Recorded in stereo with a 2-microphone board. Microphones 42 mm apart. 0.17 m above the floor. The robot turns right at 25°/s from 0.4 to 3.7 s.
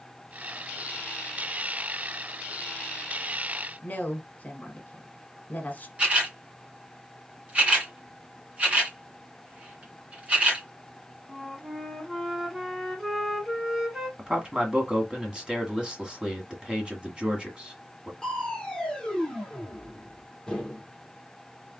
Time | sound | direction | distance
3.8 | a woman speaking | 35° left (ahead or behind) | 1.5 m
6.0 | a camera shutter | 30° right (ahead or behind) | 2.5 m
11.3 | a flute | 5° right (ahead or behind) | 1.2 m
14.2 | a man speaking | 25° right (ahead or behind) | 1.7 m
18.2 | crushing | 10° left (ahead or behind) | 1.7 m